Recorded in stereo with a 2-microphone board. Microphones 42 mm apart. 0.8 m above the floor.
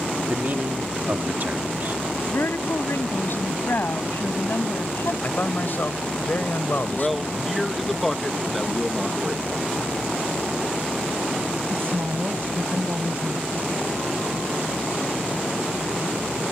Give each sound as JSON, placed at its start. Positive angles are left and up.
{"t": 0.3, "sound": "a man speaking", "side_deg": -45}
{"t": 2.3, "sound": "a woman speaking", "side_deg": 60}
{"t": 5.2, "sound": "a man speaking", "side_deg": 50}
{"t": 6.9, "sound": "a man speaking", "side_deg": 0}
{"t": 11.7, "sound": "a woman speaking", "side_deg": -50}